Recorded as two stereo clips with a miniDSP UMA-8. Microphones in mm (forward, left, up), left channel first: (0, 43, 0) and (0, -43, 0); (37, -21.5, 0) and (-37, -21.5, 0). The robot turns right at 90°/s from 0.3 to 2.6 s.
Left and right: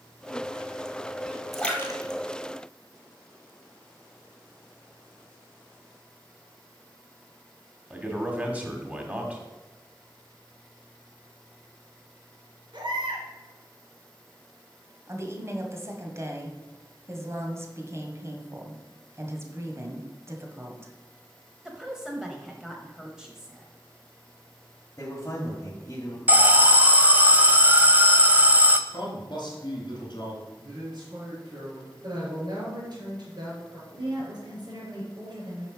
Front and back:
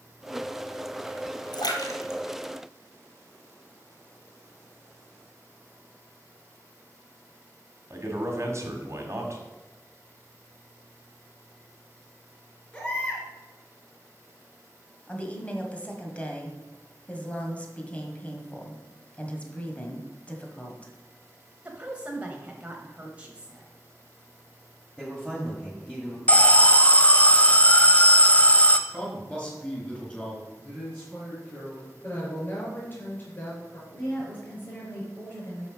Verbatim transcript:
I get a rough answer, do I not? On the evening of the second day, his lungs became painful and his breathing difficult. Suppose somebody had gotten hurt, she said. They were fine looking, even... God bless thee, little John. It inspired Carol. But I will now return to that property. Leah was considerably older than me.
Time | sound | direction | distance
1.5 | a splash | straight ahead | 1.2 m
7.9 | a man speaking | 155° right | 1.7 m
12.7 | a baby crying | 75° right | 2 m
15.1 | a woman speaking | 60° right | 1.5 m
21.6 | a woman speaking | 160° right | 1.0 m
25.0 | a man speaking | 80° left | 1.8 m
26.3 | an alarm | 45° right | 0.6 m
28.9 | a man speaking | 70° left | 3 m
30.6 | a man speaking | 75° right | 3 m
32.0 | a woman speaking | 60° right | 4.5 m
33.9 | a woman speaking | 60° right | 4.5 m